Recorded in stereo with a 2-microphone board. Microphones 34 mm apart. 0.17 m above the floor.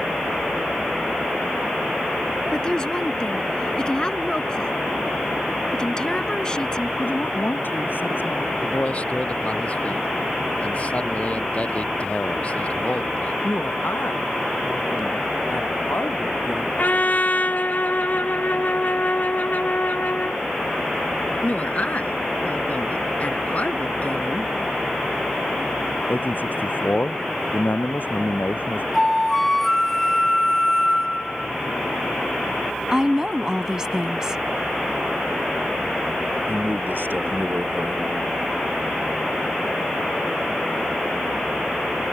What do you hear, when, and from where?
2.5 s a woman speaking: 20° left (ahead or behind)
7.0 s a woman speaking: 65° left (ahead or behind)
8.6 s a man speaking: 35° left (ahead or behind)
13.4 s a woman speaking: 75° left (ahead or behind)
16.8 s a trumpet: 50° left (ahead or behind)
21.4 s a woman speaking: 45° left (ahead or behind)
26.1 s a man speaking: 60° left (ahead or behind)
28.9 s a flute: 10° left (ahead or behind)
32.9 s a woman speaking: 20° right (ahead or behind)
36.5 s a man speaking: 70° right (ahead or behind)